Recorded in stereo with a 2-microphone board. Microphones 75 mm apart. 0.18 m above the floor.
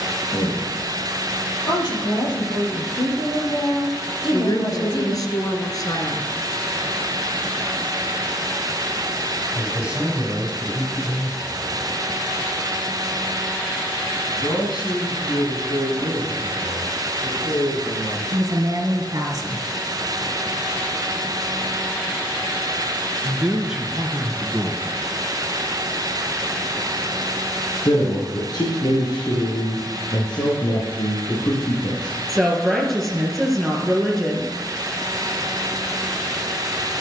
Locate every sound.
0.3 s a man speaking: 65° left (ahead or behind), 4.5 m
1.7 s a woman speaking: 60° left (ahead or behind), 5.5 m
4.3 s a woman speaking: 50° left (ahead or behind), 2.0 m
9.5 s a man speaking: 10° right (ahead or behind), 6 m
14.3 s a man speaking: 60° left (ahead or behind), 6.5 m
18.3 s a woman speaking: 45° right (ahead or behind), 2.5 m
23.2 s a man speaking: 10° right (ahead or behind), 2 m
27.9 s a man speaking: 65° left (ahead or behind), 3.5 m
32.3 s a woman speaking: 5° left (ahead or behind), 3.5 m